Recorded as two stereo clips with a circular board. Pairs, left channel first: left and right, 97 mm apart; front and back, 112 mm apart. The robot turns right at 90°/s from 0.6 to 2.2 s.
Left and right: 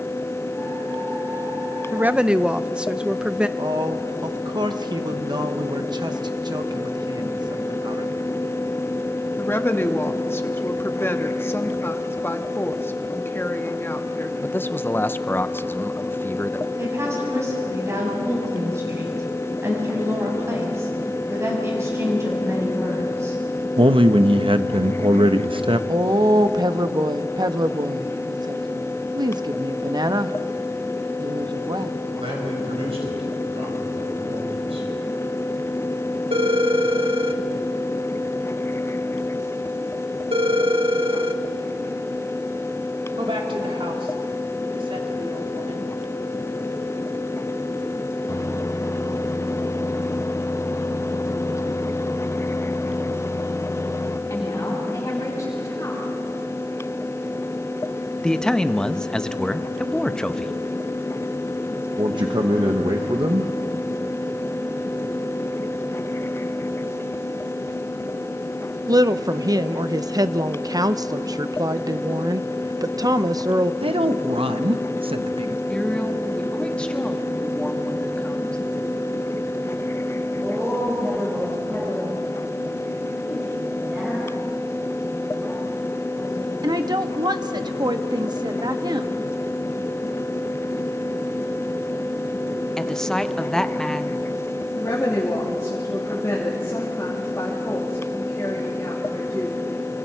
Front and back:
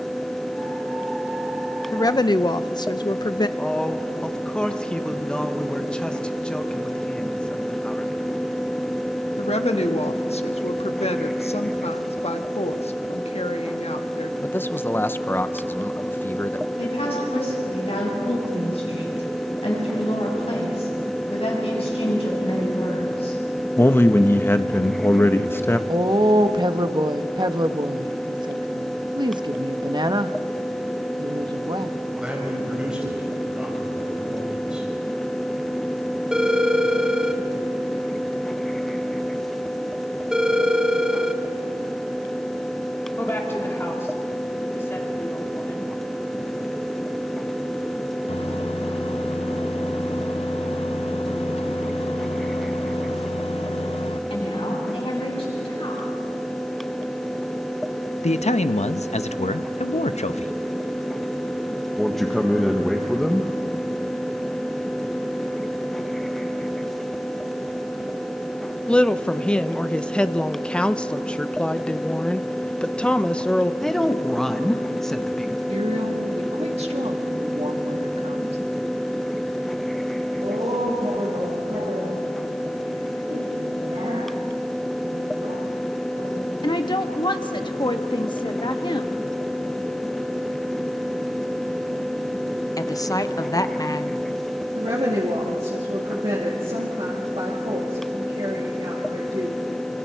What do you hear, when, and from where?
1.9 s a woman speaking: 40° right, 0.5 m; by 3.5 s 15° right, 0.5 m
3.6 s a man speaking: 80° right, 1.2 m
9.4 s a woman speaking: 25° left, 1.2 m
14.4 s a man speaking: 50° left, 0.6 m
16.8 s a woman speaking: 30° right, 6.5 m
23.8 s a man speaking: 70° right, 0.9 m
25.9 s a woman speaking: 130° right, 0.8 m
32.2 s a man speaking: 100° right, 6 m
36.3 s a phone ringing: 95° right, 1.0 m
43.2 s a woman speaking: 70° right, 3 m
48.3 s a microwave: 30° left, 0.5 m
54.3 s a woman speaking: 30° left, 8 m
58.2 s a man speaking: 5° left, 0.7 m
62.0 s a man speaking: 90° right, 1.1 m
68.9 s a woman speaking: 75° right, 0.6 m
73.8 s a woman speaking: 85° right, 0.8 m
75.7 s a woman speaking: 170° left, 1.9 m
80.4 s a woman speaking: 170° right, 4.5 m
86.6 s a woman speaking: 45° right, 1.1 m
92.8 s a woman speaking: 10° left, 0.7 m
94.8 s a woman speaking: 145° left, 2 m